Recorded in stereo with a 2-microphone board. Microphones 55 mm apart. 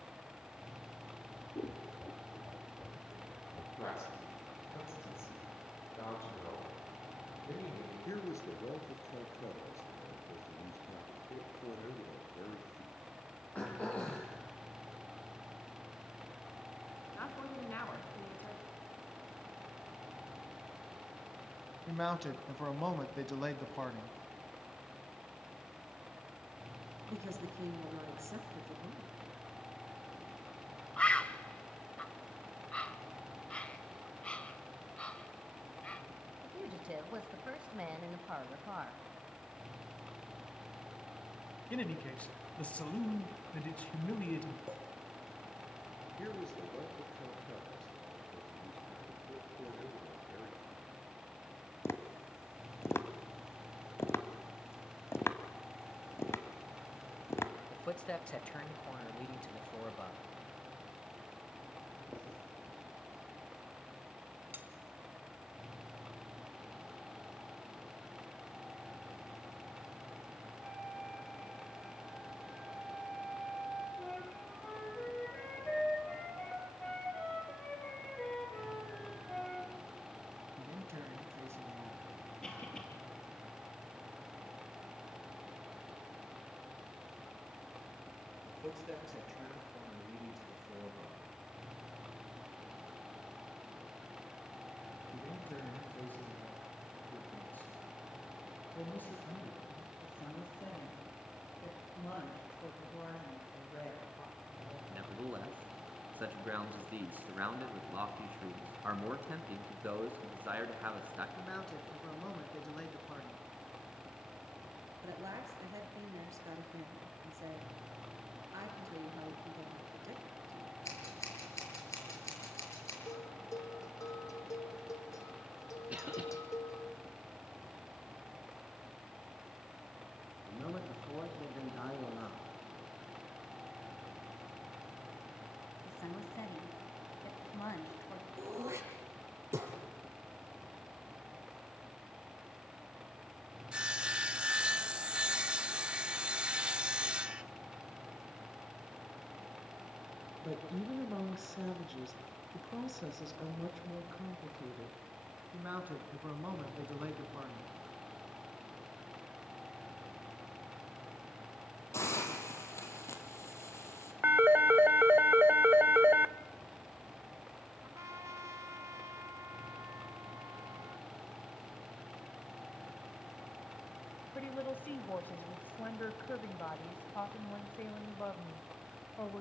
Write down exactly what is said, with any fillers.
Gratitude, constancy, God's will. Anyway, here was the wealth of Calcutta's, was the newspaper hit corner with a very feet. Not more than an hour, he answered. He mounted, and for a moment they delayed the parting. Because the king will not accept it for home. The fugitive was the first man in the parlor car. In any case, the saloon and its humiliating... Here was the wealth of Calcutta's, was the newspaper hit corner with a very feet. Footsteps had turned the corner leading to the floor above. He then turned, facing the wall. Footsteps had turned the corner leading to the floor above. He then turned, facing the wall. Well, Missus Underwood, the son was saying that lunch was arriving for red hot. Nevertheless, such grounds as these, surrounded with lofty trees, are more tempting to those who desire to have a spectacle. He mounted, and for a moment they delayed the parting. But at last the head inn nurse got a hymn and said, I can tell you how you can get out of the difficulty. A moment before, he had been dying alone. The sun was setting. It plunged toward... But even among savages, the processes are much more complicated. He mounted, and for a moment they delayed the parting. Pretty little seahorses with slender, curving bodies, often went sailing above me, or were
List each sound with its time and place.
1.6 s scissors: 50° left (ahead or behind), 1.2 m
3.8 s a man speaking: 50° left (ahead or behind), 9.5 m
8.1 s a man speaking: 70° left (ahead or behind), 4 m
13.6 s throat clearing: 25° left (ahead or behind), 7.5 m
17.1 s a woman speaking: 35° left (ahead or behind), 3.5 m
21.9 s a man speaking: centre (ahead or behind), 1.5 m
27.1 s a woman speaking: 60° right (ahead or behind), 4.5 m
31.0 s a bird: 20° left (ahead or behind), 1.2 m
36.4 s a woman speaking: 20° right (ahead or behind), 1.2 m
41.7 s a man speaking: 25° left (ahead or behind), 1.9 m
44.7 s a clink: 30° right (ahead or behind), 4.5 m
46.2 s a man speaking: 15° left (ahead or behind), 4.5 m
51.9 s tapping: 50° left (ahead or behind), 1.2 m
57.7 s a man speaking: 20° left (ahead or behind), 1.0 m
62.1 s writing: 30° left (ahead or behind), 9.5 m
64.5 s cutlery clinking: 35° right (ahead or behind), 1.8 m
70.6 s a flute: 10° right (ahead or behind), 6 m
74.0 s a flute: 20° left (ahead or behind), 6.5 m
80.6 s a man speaking: 55° right (ahead or behind), 1.9 m
82.4 s a cough: 15° left (ahead or behind), 8 m
88.5 s a man speaking: 5° right (ahead or behind), 7.5 m
95.1 s a man speaking: 35° left (ahead or behind), 5 m
100.0 s a woman speaking: 40° left (ahead or behind), 8 m
104.9 s a man speaking: 35° right (ahead or behind), 2.5 m
111.4 s a man speaking: 10° left (ahead or behind), 2.5 m
115.0 s a woman speaking: 80° right, 4 m
120.8 s scissors: 65° left (ahead or behind), 6.5 m
123.1 s a bell: 80° left, 2.5 m
125.9 s a cough: 25° right (ahead or behind), 5.5 m
130.5 s a man speaking: 15° left (ahead or behind), 3 m
135.8 s a woman speaking: 55° left (ahead or behind), 2.5 m
138.4 s throat clearing: 55° right (ahead or behind), 6 m
143.7 s sawing: 20° right (ahead or behind), 0.5 m
150.4 s a woman speaking: 5° right (ahead or behind), 3.5 m
155.5 s a man speaking: 30° right (ahead or behind), 2.5 m
161.9 s a hiss: 55° left (ahead or behind), 2.5 m
164.2 s a phone ringing: 40° right (ahead or behind), 0.6 m
167.8 s a trumpet: 65° right (ahead or behind), 2.0 m
174.3 s a woman speaking: 35° left (ahead or behind), 1.3 m